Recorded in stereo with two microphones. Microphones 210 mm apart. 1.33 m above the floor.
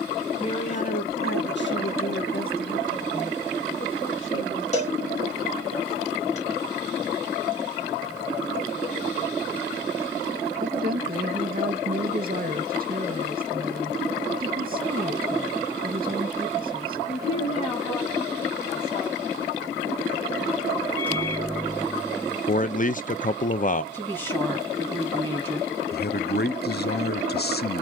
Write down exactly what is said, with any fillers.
Mariana replied that she would do her best to help them. She would. Evidently, he had no desire to terrorize the man. He did conciliate them for his own purposes. And here now, for at least a couple of hours. To be sharp, agreed the major. I had a great desire to see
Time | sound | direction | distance
0.4 | a woman speaking | 25° left (ahead or behind) | 1.1 m
4.7 | a cowbell | 30° left (ahead or behind) | 2.0 m
10.6 | a woman speaking | 45° right (ahead or behind) | 0.6 m
17.1 | a woman speaking | 30° left (ahead or behind) | 3 m
21.0 | a microwave | 10° left (ahead or behind) | 1.4 m
22.5 | a man speaking | 40° left (ahead or behind) | 0.5 m
23.9 | a woman speaking | 10° left (ahead or behind) | 2.0 m
25.9 | a man speaking | 50° left (ahead or behind) | 0.5 m